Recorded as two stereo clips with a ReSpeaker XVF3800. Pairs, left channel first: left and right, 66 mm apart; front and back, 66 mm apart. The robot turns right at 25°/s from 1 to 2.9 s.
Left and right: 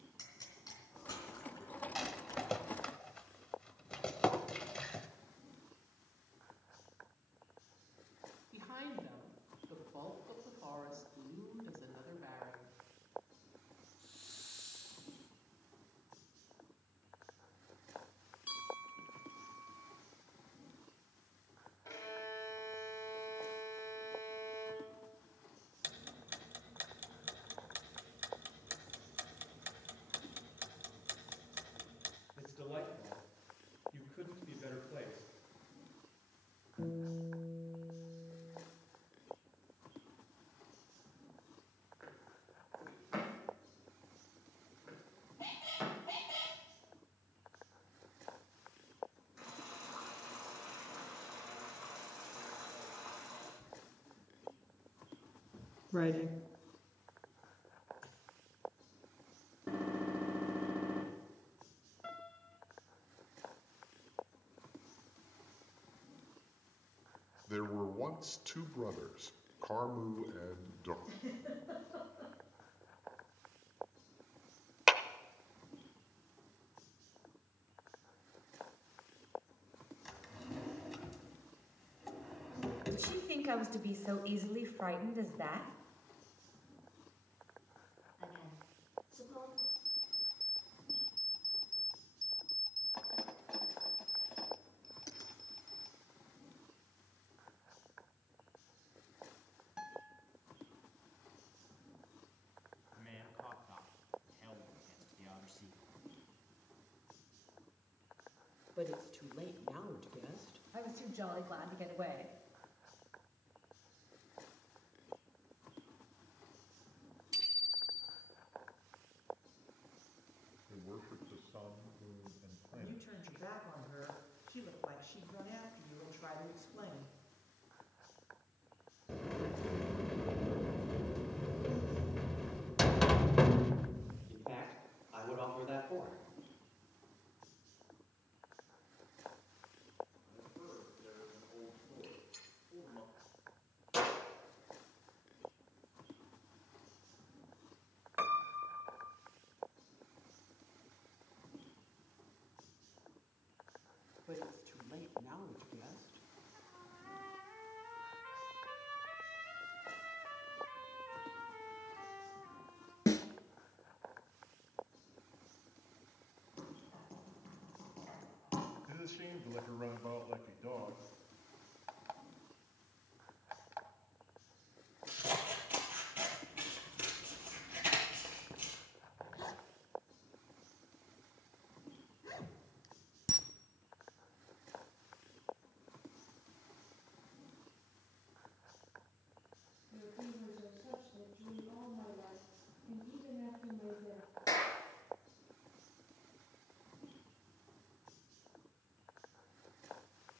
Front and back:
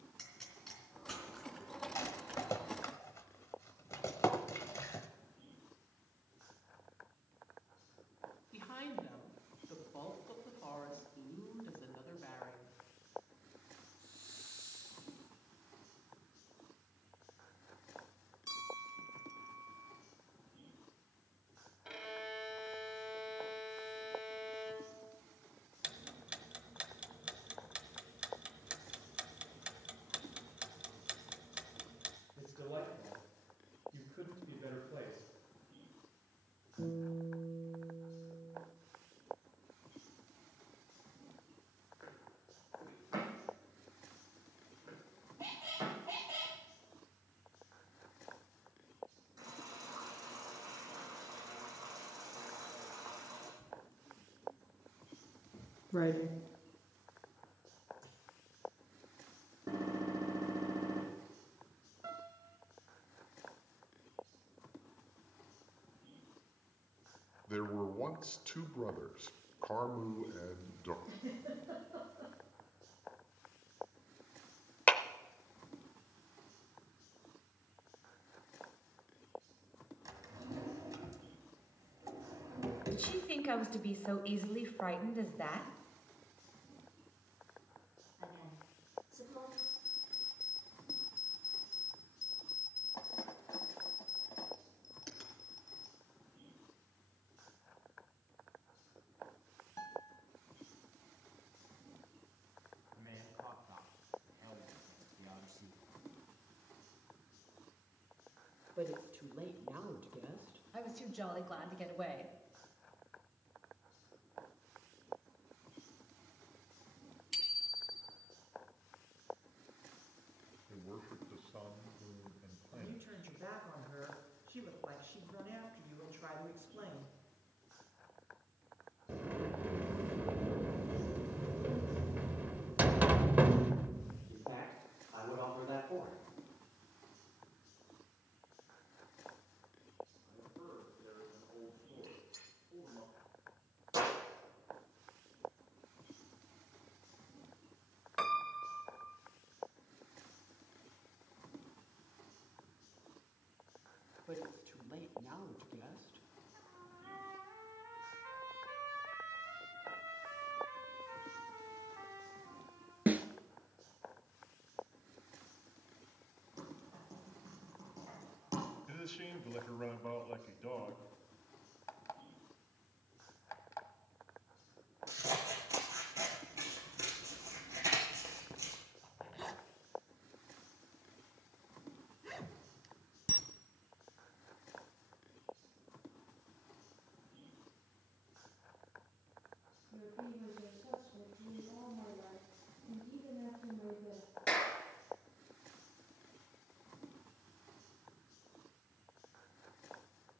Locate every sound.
0.2 s a pop: 80° left, 4 m; by 2.4 s 115° left, 4 m
1.9 s a rattle: 5° right, 1.0 m; by 5.1 s 20° left, 1.0 m
8.5 s a woman speaking: 50° right, 3 m
14.0 s a hiss: 175° left, 4.5 m
18.5 s a bell: 150° right, 0.9 m
21.9 s a violin: 100° left, 1.5 m
25.8 s ticking: 120° right, 1.0 m
32.4 s a man speaking: 170° left, 6 m
36.8 s a guitar: 165° left, 8 m
42.0 s a drawer: straight behind, 5.5 m
45.4 s a squeak: 135° left, 6 m
49.4 s boiling: 175° right, 7 m
53.6 s writing: 15° left, 1.0 m
58.0 s a dropped coin: 165° left, 8.5 m
59.7 s a gunshot: 165° right, 6 m
62.0 s a piano: 170° left, 0.5 m
67.5 s a man speaking: 10° right, 1.0 m
71.0 s a giggle: 170° left, 6.5 m
74.9 s a clap: 10° right, 0.6 m
80.0 s a drawer: straight behind, 1.6 m
82.9 s a woman speaking: 60° right, 1.6 m
88.2 s a woman speaking: 165° left, 5.5 m
89.6 s an alarm clock: 5° left, 1.0 m
95.1 s a finger snap: 80° left, 3.5 m
99.8 s a guitar: 15° right, 0.9 m
103.0 s a man speaking: straight behind, 2.5 m
108.8 s a woman speaking: 175° right, 1.4 m
110.7 s a woman speaking: 90° right, 1.5 m
117.3 s a bicycle bell: 90° right, 2 m
120.7 s a man speaking: 120° right, 1.3 m
122.7 s a man speaking: 130° left, 4 m
129.1 s a sliding door: 170° left, 0.8 m
134.3 s a man speaking: 175° right, 9 m
140.2 s a man speaking: 165° left, 7.5 m
142.0 s a gunshot: 175° left, 8 m
148.2 s a piano: 80° right, 0.6 m
154.3 s a woman speaking: 125° right, 1.6 m
156.5 s a trumpet: 165° right, 3 m
163.1 s a snare drum: 115° left, 0.7 m
166.6 s typing on a keyboard: 160° left, 5 m
168.9 s a man speaking: 85° right, 1.8 m
171.9 s an alarm clock: 40° right, 0.8 m
175.1 s scissors: 150° right, 3 m
179.0 s a zipper: 90° left, 0.9 m
183.3 s a camera shutter: 120° left, 0.8 m
189.9 s a woman speaking: 155° right, 5 m
194.5 s a clap: 75° left, 4.5 m